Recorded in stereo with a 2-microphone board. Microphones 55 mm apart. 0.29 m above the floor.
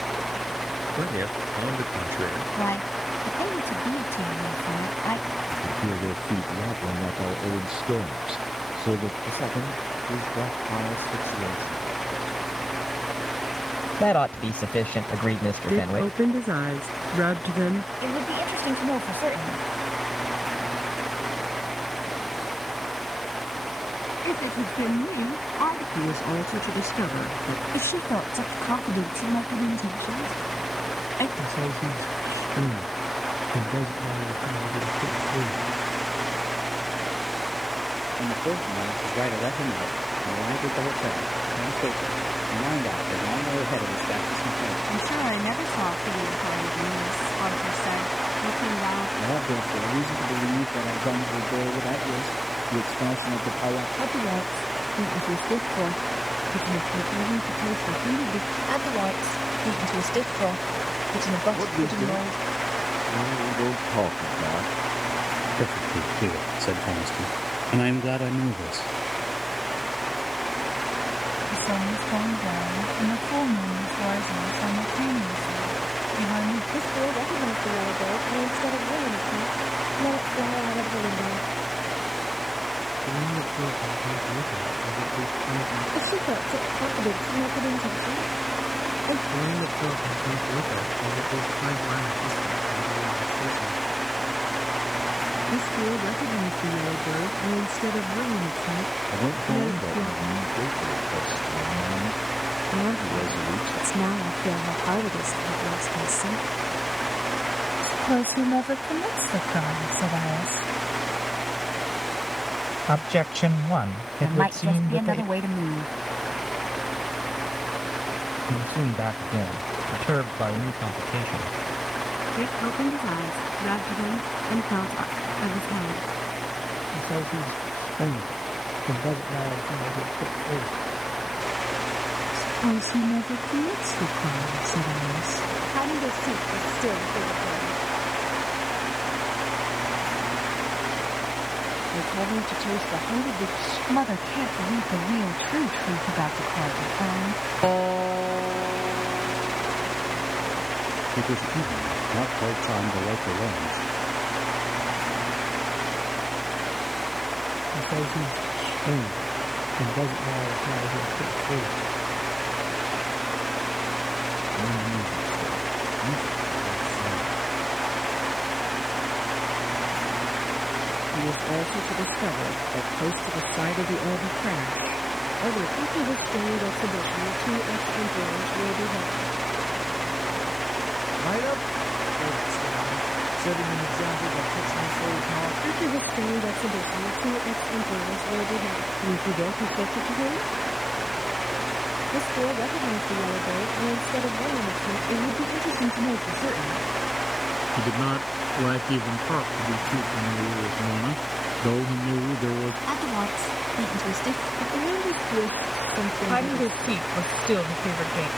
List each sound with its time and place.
1.0 s a man speaking: 45° right (ahead or behind)
2.6 s a woman speaking: 50° left (ahead or behind)
5.5 s a man speaking: 15° right (ahead or behind)
9.3 s a man speaking: 45° left (ahead or behind)
14.0 s a man speaking: 25° left (ahead or behind)
15.7 s a woman speaking: 40° right (ahead or behind)
18.0 s a woman speaking: 40° right (ahead or behind)
24.2 s a woman speaking: 60° left (ahead or behind)
25.9 s a woman speaking: 70° left (ahead or behind)
27.7 s a woman speaking: 55° left (ahead or behind)
31.4 s a man speaking: 70° right (ahead or behind)
38.2 s a man speaking: 45° left (ahead or behind)
44.9 s a woman speaking: 55° left (ahead or behind)
49.2 s a man speaking: 80° left
54.0 s a woman speaking: 40° right (ahead or behind)
56.9 s a woman speaking: 30° left (ahead or behind)
58.7 s a woman speaking: 15° right (ahead or behind)
61.5 s a man speaking: 65° right (ahead or behind)
65.6 s a man speaking: centre (ahead or behind)
71.5 s a woman speaking: 50° left (ahead or behind)
76.7 s a woman speaking: 55° left (ahead or behind)
83.1 s a man speaking: 40° right (ahead or behind)
86.0 s a woman speaking: 75° right (ahead or behind)
89.3 s a man speaking: 45° left (ahead or behind)
95.5 s a woman speaking: 70° left (ahead or behind)
99.1 s a man speaking: 20° left (ahead or behind)
102.7 s a woman speaking: 55° right (ahead or behind)
107.8 s a woman speaking: 45° left (ahead or behind)
112.9 s a man speaking: 15° left (ahead or behind)
114.2 s a woman speaking: 35° right (ahead or behind)
118.5 s a man speaking: 35° right (ahead or behind)
122.3 s a woman speaking: 40° left (ahead or behind)
126.9 s a man speaking: 30° left (ahead or behind)
132.3 s a woman speaking: 65° left (ahead or behind)
135.7 s a woman speaking: 85° right
141.9 s a woman speaking: 15° left (ahead or behind)
143.9 s a woman speaking: 25° right (ahead or behind)
147.6 s a guitar: 25° left (ahead or behind)
151.2 s a man speaking: 55° left (ahead or behind)
157.7 s a man speaking: 35° right (ahead or behind)
164.6 s a man speaking: 40° left (ahead or behind)
171.1 s a woman speaking: 35° right (ahead or behind)
175.8 s a woman speaking: 30° right (ahead or behind)
181.2 s a man speaking: 60° left (ahead or behind)
185.6 s a woman speaking: 35° left (ahead or behind)
189.0 s a woman speaking: 25° left (ahead or behind)
192.1 s a woman speaking: 45° left (ahead or behind)
195.1 s a woman speaking: 55° left (ahead or behind)
197.8 s a man speaking: 25° left (ahead or behind)
202.9 s a woman speaking: 10° left (ahead or behind)
204.6 s a woman speaking: 30° left (ahead or behind)
206.3 s a woman speaking: 25° left (ahead or behind)